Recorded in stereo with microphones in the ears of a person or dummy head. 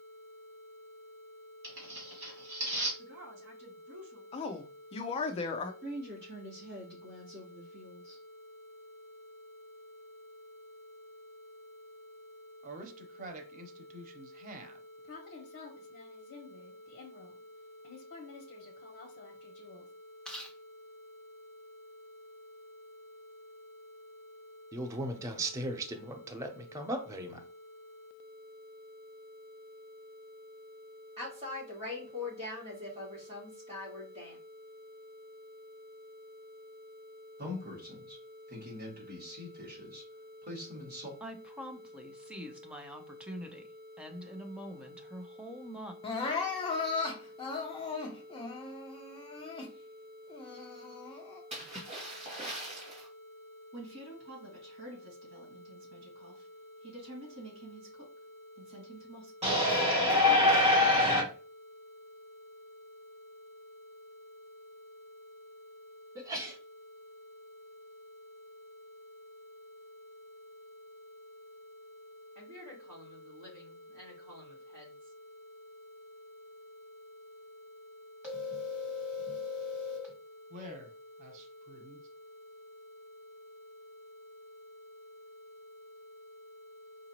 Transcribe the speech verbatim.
The girl has acted brutal. Oh, you are there. Our ranger turned his head to glance over the fields. Aristocratic institutions have. The prophet himself is known as Zimru, the Emerald, and his four ministers are called also after jewels. The old woman downstairs didn't want to let me come up very much. Outside, the rain poured down as if over some skyward dam. Some persons, thinking them to be sea fishes, placed them in salt. I promptly seized my opportunity, and in a moment her whole mind... When Fyodor Pavlovich heard of this development in Smerdjakov, he determined to make him his cook and sent him to Moscow. I reared a column of the living and a column of heads. Where? Asked Prudence.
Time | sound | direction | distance
1.6 | tearing paper | 60° right (ahead or behind) | 2.5 m
3.0 | a woman speaking | 65° right (ahead or behind) | 2.5 m
4.3 | a woman speaking | 35° left (ahead or behind) | 0.5 m
5.8 | a woman speaking | 55° right (ahead or behind) | 3 m
12.6 | a man speaking | 50° right (ahead or behind) | 0.8 m
15.0 | a woman speaking | 55° left (ahead or behind) | 1.1 m
20.2 | chewing | 5° left (ahead or behind) | 0.7 m
24.7 | a man speaking | 25° right (ahead or behind) | 0.6 m
31.2 | a woman speaking | 25° right (ahead or behind) | 3 m
37.4 | a man speaking | 45° right (ahead or behind) | 1.9 m
41.2 | a woman speaking | 5° right (ahead or behind) | 0.6 m
46.0 | crying | 30° left (ahead or behind) | 0.7 m
51.5 | a splash | 30° right (ahead or behind) | 1.5 m
53.7 | a woman speaking | 65° right (ahead or behind) | 2 m
59.4 | a shout | 30° right (ahead or behind) | 3 m
66.2 | a sneeze | 15° right (ahead or behind) | 0.8 m
72.3 | a woman speaking | 30° right (ahead or behind) | 3 m
78.2 | a phone ringing | 10° right (ahead or behind) | 2 m
80.5 | a man speaking | 45° right (ahead or behind) | 0.9 m